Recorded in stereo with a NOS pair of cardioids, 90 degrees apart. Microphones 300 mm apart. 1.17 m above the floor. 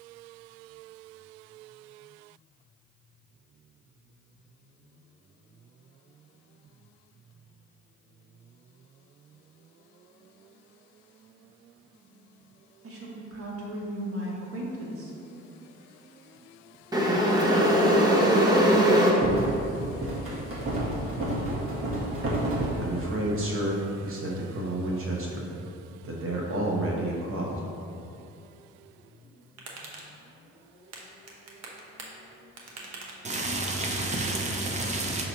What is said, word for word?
I shall be proud to renew my acquaintance. I'm afraid, sir, he sent it from a Winchester, that they are already en route.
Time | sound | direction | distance
12.8 | a woman speaking | 55° right | 1.7 m
16.9 | boiling | 15° right | 1.0 m
19.2 | a rattle | 50° right | 1.6 m
22.8 | a man speaking | 50° right | 1.1 m
29.6 | tapping | 60° right | 1.1 m
33.2 | boiling | 25° right | 0.7 m